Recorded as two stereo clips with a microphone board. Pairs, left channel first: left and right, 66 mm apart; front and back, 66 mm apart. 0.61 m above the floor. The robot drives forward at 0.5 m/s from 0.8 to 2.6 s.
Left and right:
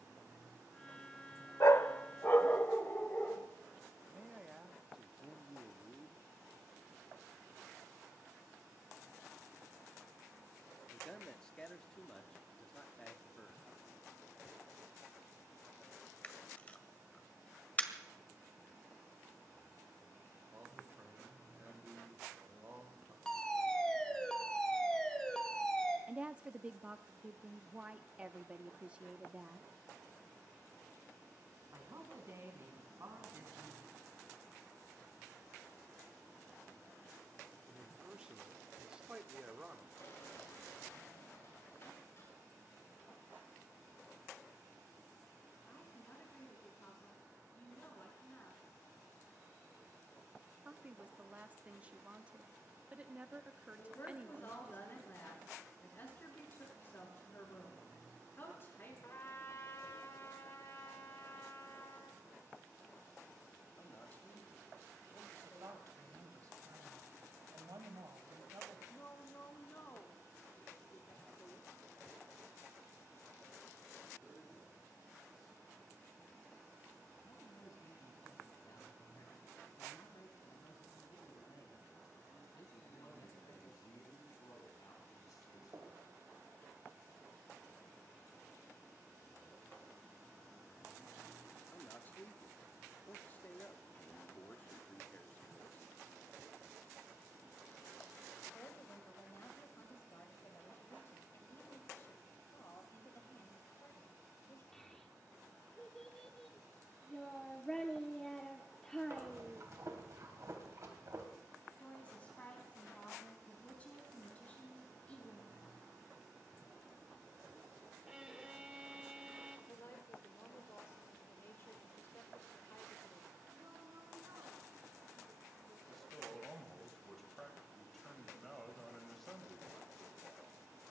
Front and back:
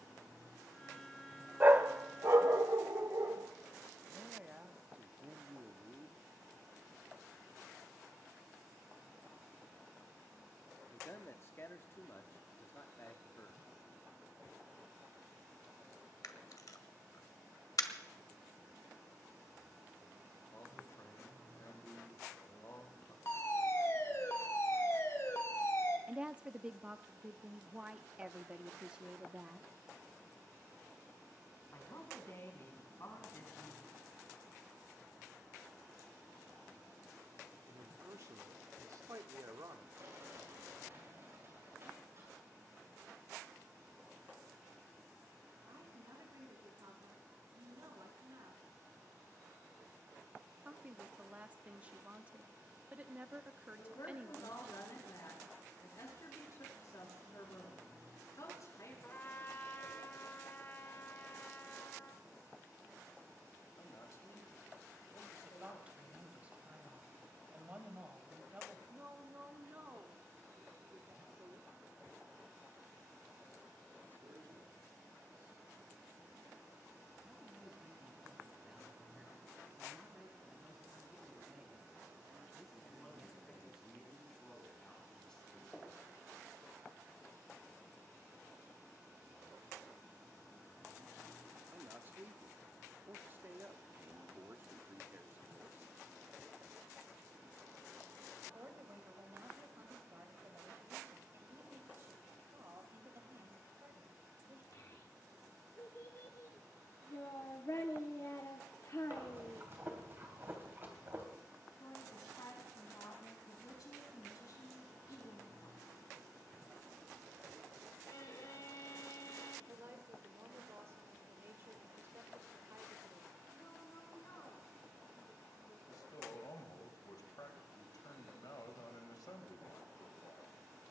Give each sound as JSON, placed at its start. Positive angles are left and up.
{"t": 1.6, "sound": "a dog barking", "azimuth_deg": 120, "distance_m": 0.6}
{"t": 4.1, "sound": "a man speaking", "azimuth_deg": -150, "distance_m": 0.7}
{"t": 10.9, "sound": "a man speaking", "azimuth_deg": 20, "distance_m": 0.8}
{"t": 16.2, "sound": "a camera shutter", "azimuth_deg": 25, "distance_m": 1.4}
{"t": 20.5, "sound": "a man speaking", "azimuth_deg": -40, "distance_m": 2.5}
{"t": 23.2, "sound": "a fire alarm", "azimuth_deg": 15, "distance_m": 2.5}
{"t": 26.1, "sound": "a woman speaking", "azimuth_deg": -125, "distance_m": 0.6}
{"t": 31.7, "sound": "a man speaking", "azimuth_deg": -45, "distance_m": 4.0}
{"t": 37.7, "sound": "a man speaking", "azimuth_deg": -160, "distance_m": 1.3}
{"t": 40.0, "sound": "a rattle", "azimuth_deg": 135, "distance_m": 9.0}
{"t": 45.7, "sound": "a woman speaking", "azimuth_deg": 150, "distance_m": 6.5}
{"t": 50.6, "sound": "a woman speaking", "azimuth_deg": -130, "distance_m": 0.9}
{"t": 53.8, "sound": "a woman speaking", "azimuth_deg": 35, "distance_m": 7.5}
{"t": 59.0, "sound": "a trumpet", "azimuth_deg": 50, "distance_m": 2.5}
{"t": 63.8, "sound": "a man speaking", "azimuth_deg": 40, "distance_m": 4.0}
{"t": 65.5, "sound": "a woman speaking", "azimuth_deg": -110, "distance_m": 3.0}
{"t": 68.9, "sound": "a woman speaking", "azimuth_deg": 130, "distance_m": 1.6}
{"t": 74.2, "sound": "a man speaking", "azimuth_deg": -165, "distance_m": 9.0}
{"t": 77.2, "sound": "a man speaking", "azimuth_deg": 100, "distance_m": 3.5}
{"t": 82.8, "sound": "a man speaking", "azimuth_deg": 80, "distance_m": 5.5}
{"t": 85.7, "sound": "a gunshot", "azimuth_deg": -85, "distance_m": 3.5}
{"t": 91.7, "sound": "a man speaking", "azimuth_deg": 140, "distance_m": 0.9}
{"t": 98.5, "sound": "a woman speaking", "azimuth_deg": 135, "distance_m": 3.0}
{"t": 104.7, "sound": "a child speaking", "azimuth_deg": 10, "distance_m": 1.2}
{"t": 109.1, "sound": "breathing", "azimuth_deg": -125, "distance_m": 3.0}
{"t": 111.8, "sound": "a woman speaking", "azimuth_deg": 25, "distance_m": 4.5}
{"t": 118.1, "sound": "a violin", "azimuth_deg": -15, "distance_m": 1.6}
{"t": 119.7, "sound": "a woman speaking", "azimuth_deg": 135, "distance_m": 1.7}
{"t": 123.5, "sound": "a woman speaking", "azimuth_deg": -50, "distance_m": 5.0}
{"t": 125.9, "sound": "a man speaking", "azimuth_deg": 5, "distance_m": 3.5}